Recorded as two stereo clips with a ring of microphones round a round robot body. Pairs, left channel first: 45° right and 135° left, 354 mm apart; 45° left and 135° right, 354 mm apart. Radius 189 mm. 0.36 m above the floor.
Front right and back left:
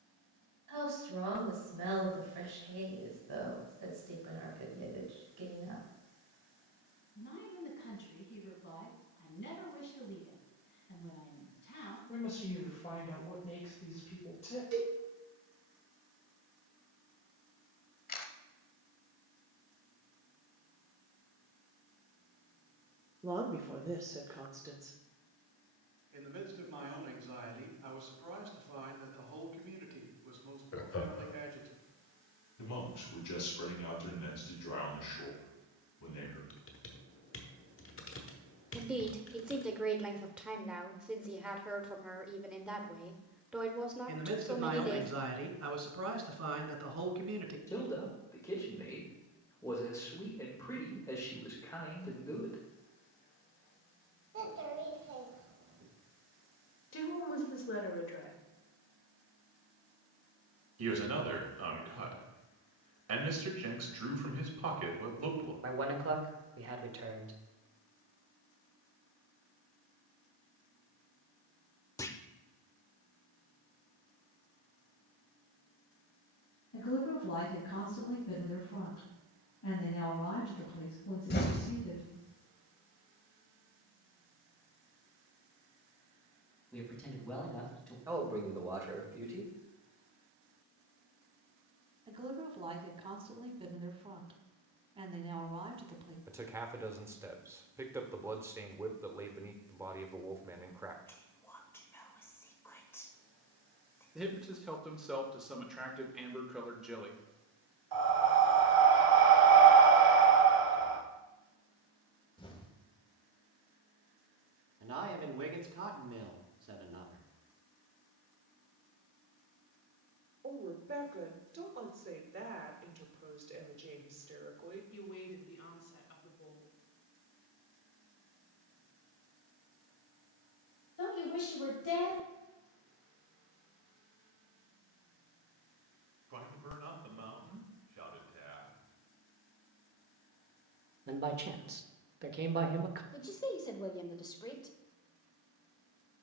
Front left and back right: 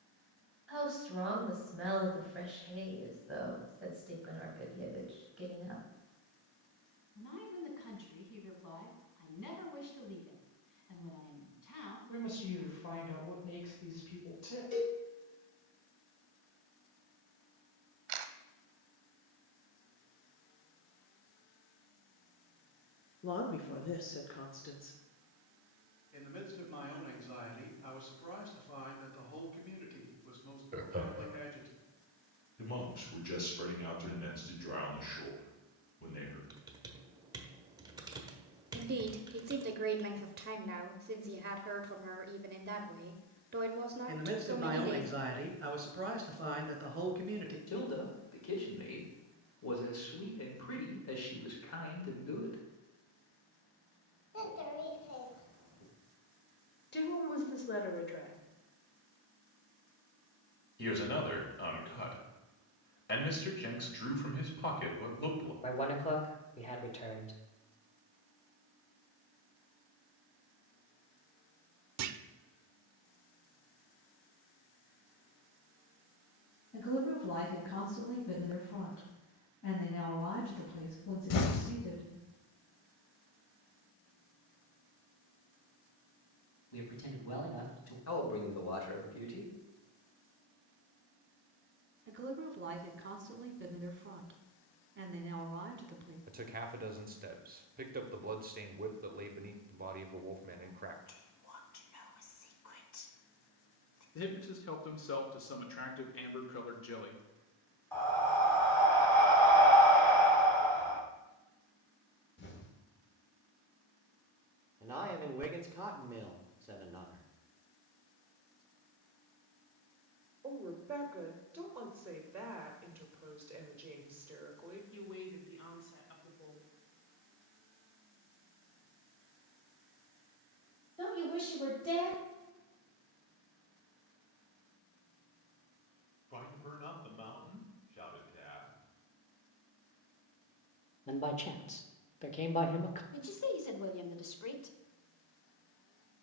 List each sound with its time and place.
0.7 s a woman speaking: 135° left, 3 m
7.2 s a woman speaking: 15° left, 3.5 m
12.1 s a woman speaking: 20° left, 2 m
14.7 s a cowbell: 110° left, 3 m
18.1 s a camera shutter: 110° right, 0.7 m
23.2 s a woman speaking: 60° left, 0.9 m
26.1 s a man speaking: 110° left, 3 m
30.7 s laughter: 80° right, 1.1 m
32.6 s a man speaking: 15° right, 3 m
36.5 s typing on a keyboard: 60° right, 1.1 m
38.7 s a woman speaking: 145° right, 0.9 m
44.1 s a man speaking: 165° left, 1.7 m
47.7 s a man speaking: 35° left, 2.0 m
54.3 s a child speaking: 85° left, 1.8 m
56.9 s a woman speaking: 5° right, 1.6 m
60.8 s a man speaking: 100° left, 2 m
65.6 s a man speaking: 110° left, 1.4 m
72.0 s a clunk: 125° right, 0.6 m
76.7 s a woman speaking: straight ahead, 2.5 m
81.3 s an explosion: 15° left, 0.8 m
86.7 s a man speaking: 40° left, 3 m
88.1 s a man speaking: 55° left, 2 m
92.1 s a woman speaking: 160° right, 1.3 m
96.3 s a man speaking: 150° right, 1.0 m
101.1 s whispering: 35° left, 1.6 m
104.2 s a man speaking: 50° left, 1.1 m
107.9 s breathing: 125° left, 2.0 m
112.4 s an explosion: 20° left, 1.1 m
114.8 s a man speaking: 145° left, 1.0 m
120.4 s a woman speaking: 145° left, 1.6 m
124.9 s a woman speaking: 5° right, 2 m
131.0 s a woman speaking: 30° right, 2 m
136.3 s a man speaking: 110° left, 2 m
141.1 s a man speaking: 100° left, 1.1 m
143.1 s a woman speaking: 30° left, 1.2 m